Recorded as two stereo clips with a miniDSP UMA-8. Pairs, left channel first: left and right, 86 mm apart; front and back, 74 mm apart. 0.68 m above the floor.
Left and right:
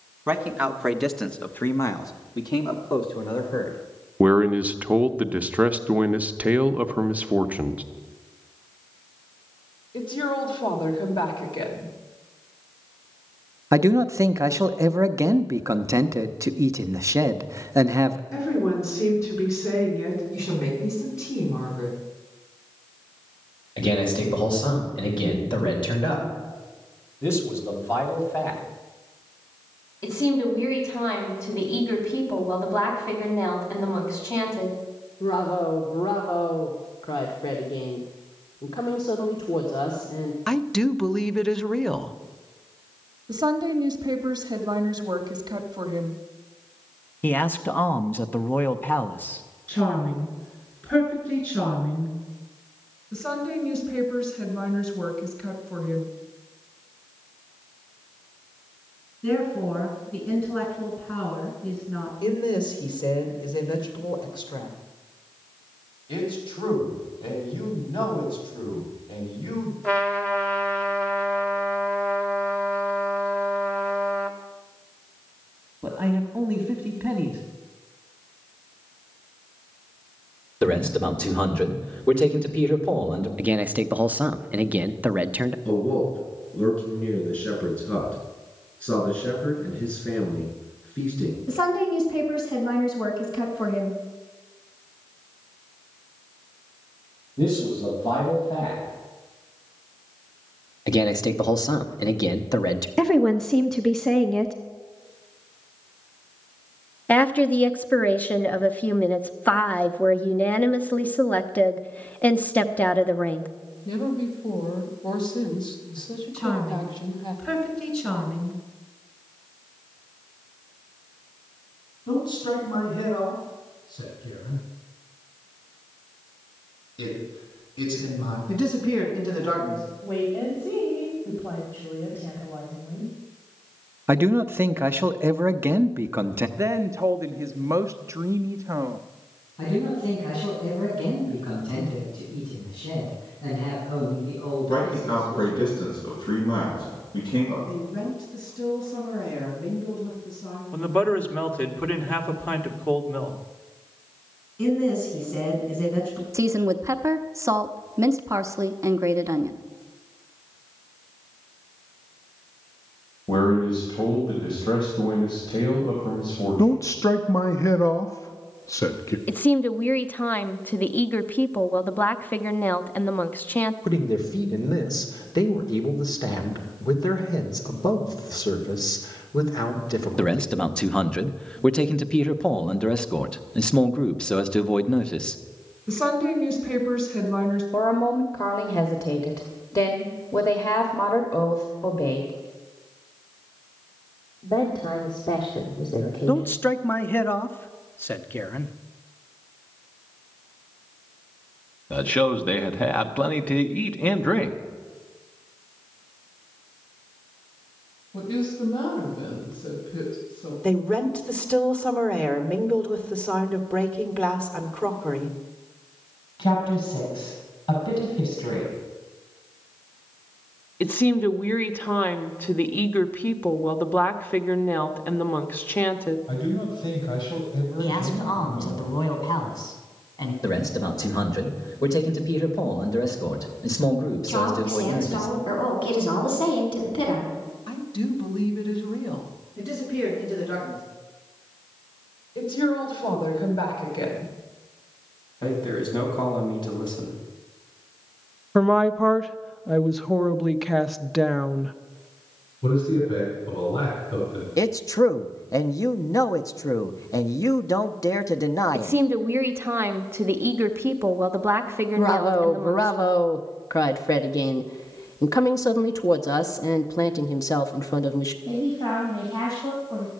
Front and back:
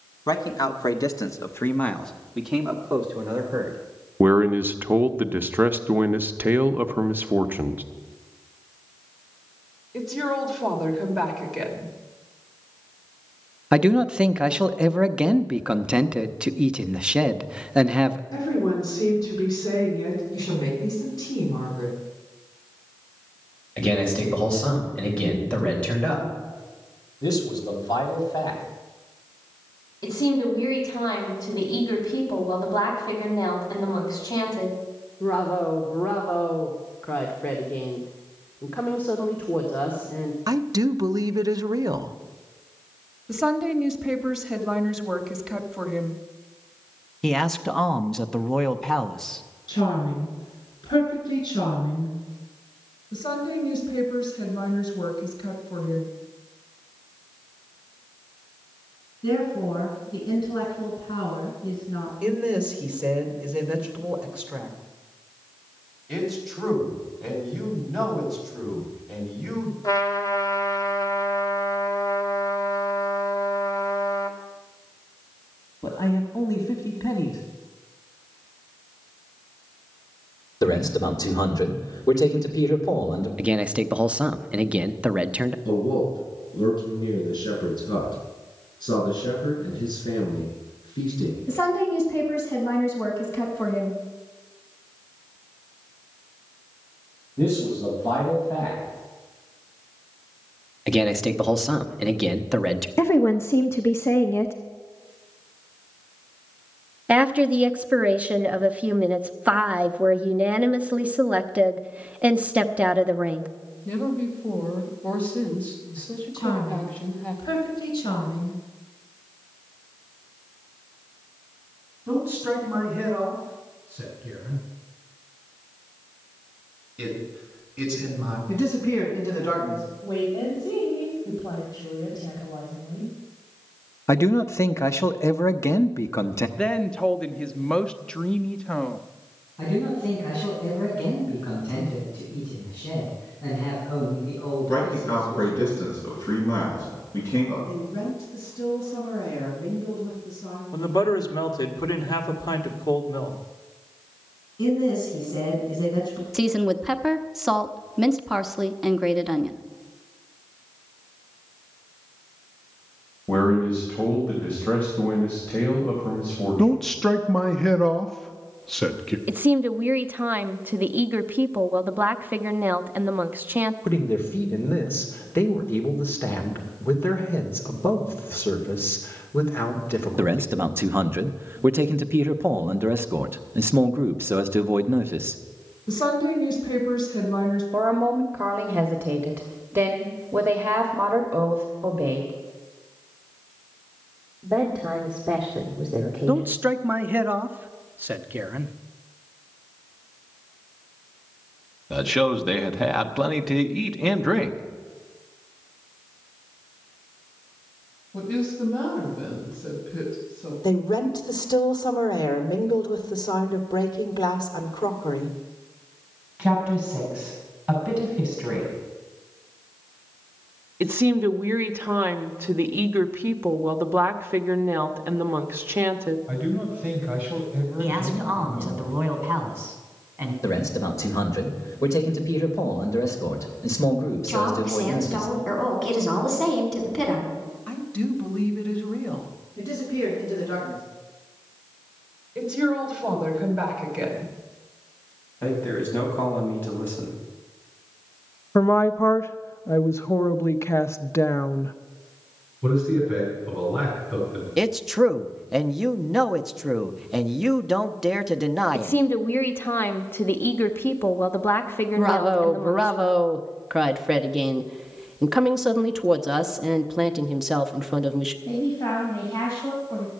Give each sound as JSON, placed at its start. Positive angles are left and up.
{"t": 0.3, "sound": "a man speaking", "azimuth_deg": -20, "distance_m": 1.5}
{"t": 4.2, "sound": "a man speaking", "azimuth_deg": -145, "distance_m": 0.7}
{"t": 9.9, "sound": "a woman speaking", "azimuth_deg": 90, "distance_m": 2.5}
{"t": 13.7, "sound": "a man speaking", "azimuth_deg": -110, "distance_m": 0.6}
{"t": 18.3, "sound": "a woman speaking", "azimuth_deg": 35, "distance_m": 6.5}
{"t": 20.3, "sound": "a woman speaking", "azimuth_deg": 35, "distance_m": 7.0}
{"t": 23.8, "sound": "a man speaking", "azimuth_deg": 75, "distance_m": 3.5}
{"t": 27.2, "sound": "a man speaking", "azimuth_deg": 35, "distance_m": 3.5}
{"t": 30.0, "sound": "a woman speaking", "azimuth_deg": 40, "distance_m": 5.0}
{"t": 35.2, "sound": "a woman speaking", "azimuth_deg": 65, "distance_m": 1.5}
{"t": 40.5, "sound": "a woman speaking", "azimuth_deg": 175, "distance_m": 0.7}
{"t": 43.3, "sound": "a woman speaking", "azimuth_deg": -95, "distance_m": 1.3}
{"t": 47.2, "sound": "a man speaking", "azimuth_deg": 80, "distance_m": 0.6}
{"t": 49.7, "sound": "a woman speaking", "azimuth_deg": 20, "distance_m": 8.5}
{"t": 53.1, "sound": "a woman speaking", "azimuth_deg": 10, "distance_m": 3.5}
{"t": 59.2, "sound": "a woman speaking", "azimuth_deg": 20, "distance_m": 8.0}
{"t": 62.2, "sound": "a woman speaking", "azimuth_deg": 110, "distance_m": 2.5}
{"t": 66.1, "sound": "a man speaking", "azimuth_deg": 90, "distance_m": 4.5}
{"t": 69.8, "sound": "a trumpet", "azimuth_deg": 20, "distance_m": 1.7}
{"t": 75.8, "sound": "a man speaking", "azimuth_deg": -20, "distance_m": 1.6}
{"t": 80.6, "sound": "a man speaking", "azimuth_deg": 15, "distance_m": 2.0}
{"t": 83.4, "sound": "a man speaking", "azimuth_deg": -130, "distance_m": 0.6}
{"t": 85.7, "sound": "a man speaking", "azimuth_deg": 20, "distance_m": 7.5}
{"t": 91.5, "sound": "a woman speaking", "azimuth_deg": 60, "distance_m": 4.5}
{"t": 97.4, "sound": "a man speaking", "azimuth_deg": 60, "distance_m": 4.5}
{"t": 100.9, "sound": "a man speaking", "azimuth_deg": 90, "distance_m": 1.0}
{"t": 103.0, "sound": "a woman speaking", "azimuth_deg": 10, "distance_m": 0.7}
{"t": 107.1, "sound": "a woman speaking", "azimuth_deg": 135, "distance_m": 0.7}
{"t": 113.8, "sound": "a woman speaking", "azimuth_deg": 70, "distance_m": 3.5}
{"t": 116.3, "sound": "a woman speaking", "azimuth_deg": 15, "distance_m": 4.0}
{"t": 122.1, "sound": "a man speaking", "azimuth_deg": 115, "distance_m": 5.0}
{"t": 127.0, "sound": "a man speaking", "azimuth_deg": 105, "distance_m": 6.0}
{"t": 128.5, "sound": "a man speaking", "azimuth_deg": 60, "distance_m": 6.5}
{"t": 130.0, "sound": "a woman speaking", "azimuth_deg": 30, "distance_m": 3.0}
{"t": 134.1, "sound": "a man speaking", "azimuth_deg": -35, "distance_m": 0.7}
{"t": 136.6, "sound": "a woman speaking", "azimuth_deg": -70, "distance_m": 0.8}
{"t": 139.6, "sound": "a man speaking", "azimuth_deg": 70, "distance_m": 7.0}
{"t": 144.7, "sound": "a man speaking", "azimuth_deg": 60, "distance_m": 8.0}
{"t": 147.7, "sound": "a woman speaking", "azimuth_deg": 50, "distance_m": 8.0}
{"t": 150.7, "sound": "a man speaking", "azimuth_deg": 20, "distance_m": 1.7}
{"t": 154.6, "sound": "a woman speaking", "azimuth_deg": 20, "distance_m": 7.0}
{"t": 156.3, "sound": "a woman speaking", "azimuth_deg": -95, "distance_m": 0.8}
{"t": 163.3, "sound": "a man speaking", "azimuth_deg": 70, "distance_m": 3.0}
{"t": 166.6, "sound": "a man speaking", "azimuth_deg": 85, "distance_m": 0.7}
{"t": 169.3, "sound": "a woman speaking", "azimuth_deg": 140, "distance_m": 0.6}
{"t": 173.8, "sound": "a man speaking", "azimuth_deg": 60, "distance_m": 2.0}
{"t": 180.2, "sound": "a man speaking", "azimuth_deg": 160, "distance_m": 0.6}
{"t": 185.9, "sound": "a woman speaking", "azimuth_deg": 10, "distance_m": 3.5}
{"t": 187.7, "sound": "a woman speaking", "azimuth_deg": 130, "distance_m": 1.4}
{"t": 194.4, "sound": "a woman speaking", "azimuth_deg": 105, "distance_m": 1.7}
{"t": 196.3, "sound": "a man speaking", "azimuth_deg": 135, "distance_m": 0.7}
{"t": 201.9, "sound": "a man speaking", "azimuth_deg": 95, "distance_m": 0.9}
{"t": 208.1, "sound": "a woman speaking", "azimuth_deg": 75, "distance_m": 4.5}
{"t": 210.6, "sound": "a woman speaking", "azimuth_deg": 15, "distance_m": 2.0}
{"t": 216.4, "sound": "a woman speaking", "azimuth_deg": 105, "distance_m": 5.5}
{"t": 220.8, "sound": "a woman speaking", "azimuth_deg": 145, "distance_m": 0.9}
{"t": 226.3, "sound": "a man speaking", "azimuth_deg": 110, "distance_m": 4.0}
{"t": 227.8, "sound": "a man speaking", "azimuth_deg": 120, "distance_m": 3.0}
{"t": 230.4, "sound": "a man speaking", "azimuth_deg": 45, "distance_m": 2.5}
{"t": 234.3, "sound": "a woman speaking", "azimuth_deg": 85, "distance_m": 5.0}
{"t": 237.7, "sound": "a woman speaking", "azimuth_deg": 75, "distance_m": 3.0}
{"t": 239.6, "sound": "a man speaking", "azimuth_deg": 45, "distance_m": 8.5}
{"t": 242.3, "sound": "a woman speaking", "azimuth_deg": 105, "distance_m": 3.5}
{"t": 245.4, "sound": "a man speaking", "azimuth_deg": 65, "distance_m": 5.5}
{"t": 248.6, "sound": "a woman speaking", "azimuth_deg": 5, "distance_m": 0.6}
{"t": 252.6, "sound": "a man speaking", "azimuth_deg": 95, "distance_m": 5.0}
{"t": 254.6, "sound": "a man speaking", "azimuth_deg": 95, "distance_m": 0.7}
{"t": 258.7, "sound": "a woman speaking", "azimuth_deg": -40, "distance_m": 1.0}
{"t": 262.0, "sound": "a woman speaking", "azimuth_deg": 95, "distance_m": 0.7}
{"t": 268.4, "sound": "a man speaking", "azimuth_deg": 55, "distance_m": 4.0}